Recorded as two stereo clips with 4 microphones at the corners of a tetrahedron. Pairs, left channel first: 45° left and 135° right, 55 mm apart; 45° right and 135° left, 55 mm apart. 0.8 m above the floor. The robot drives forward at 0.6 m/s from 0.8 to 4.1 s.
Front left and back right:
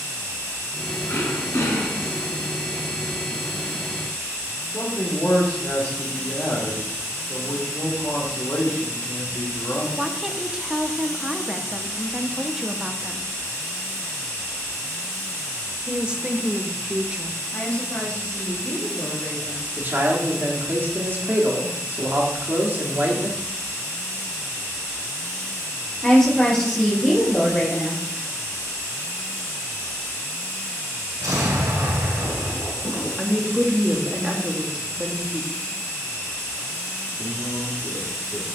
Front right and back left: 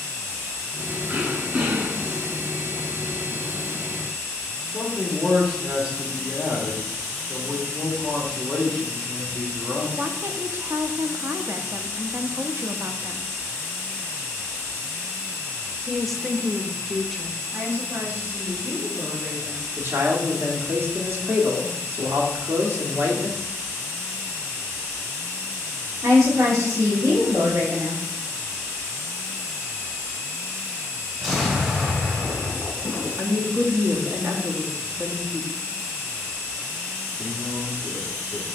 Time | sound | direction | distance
1.1 | throat clearing | 65° left | 1.9 m
4.7 | a man speaking | 60° left | 1.5 m
10.0 | a woman speaking | 145° left | 0.6 m
15.9 | a woman speaking | 125° right | 0.6 m
17.5 | a woman speaking | 95° left | 2 m
19.8 | a man speaking | 175° left | 1.6 m
26.0 | a woman speaking | 115° left | 2 m
31.2 | an explosion | 140° right | 1.9 m
33.2 | a woman speaking | 140° left | 1.3 m
37.2 | a man speaking | 65° left | 1.3 m